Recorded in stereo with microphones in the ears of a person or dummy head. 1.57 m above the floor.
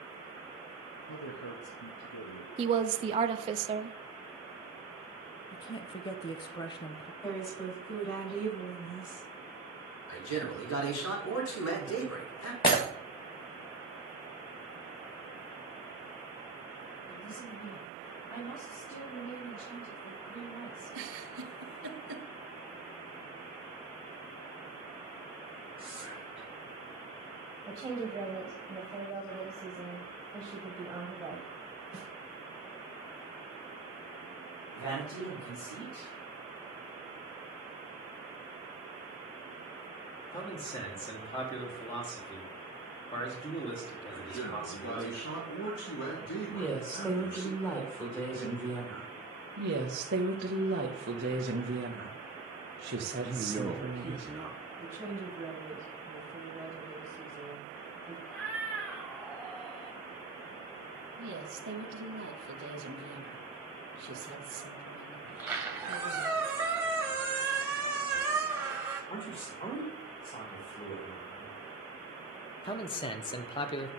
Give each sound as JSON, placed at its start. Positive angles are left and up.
{"t": 1.1, "sound": "a man speaking", "side_deg": 70, "distance_m": 0.6}
{"t": 2.6, "sound": "a woman speaking", "side_deg": -30, "distance_m": 0.5}
{"t": 5.5, "sound": "a woman speaking", "side_deg": 25, "distance_m": 0.6}
{"t": 7.2, "sound": "a woman speaking", "side_deg": 25, "distance_m": 4.0}
{"t": 10.1, "sound": "a man speaking", "side_deg": 85, "distance_m": 1.7}
{"t": 12.6, "sound": "breaking glass", "side_deg": 30, "distance_m": 0.9}
{"t": 17.1, "sound": "a woman speaking", "side_deg": 40, "distance_m": 4.0}
{"t": 20.9, "sound": "a giggle", "side_deg": -80, "distance_m": 0.8}
{"t": 25.8, "sound": "whispering", "side_deg": 30, "distance_m": 3.0}
{"t": 27.7, "sound": "a woman speaking", "side_deg": -20, "distance_m": 1.4}
{"t": 31.9, "sound": "a snare drum", "side_deg": -35, "distance_m": 0.9}
{"t": 34.8, "sound": "a man speaking", "side_deg": 85, "distance_m": 2.0}
{"t": 40.3, "sound": "a man speaking", "side_deg": 25, "distance_m": 1.6}
{"t": 44.1, "sound": "a man speaking", "side_deg": 50, "distance_m": 1.7}
{"t": 46.5, "sound": "a woman speaking", "side_deg": 10, "distance_m": 1.7}
{"t": 49.6, "sound": "a woman speaking", "side_deg": -50, "distance_m": 0.5}
{"t": 53.2, "sound": "a man speaking", "side_deg": -15, "distance_m": 0.7}
{"t": 54.8, "sound": "a woman speaking", "side_deg": -15, "distance_m": 1.5}
{"t": 58.3, "sound": "a cat meowing", "side_deg": 5, "distance_m": 0.8}
{"t": 61.2, "sound": "a woman speaking", "side_deg": -65, "distance_m": 0.6}
{"t": 65.2, "sound": "a squeak", "side_deg": -10, "distance_m": 1.9}
{"t": 69.1, "sound": "a man speaking", "side_deg": 25, "distance_m": 2.0}
{"t": 72.6, "sound": "a man speaking", "side_deg": 25, "distance_m": 0.5}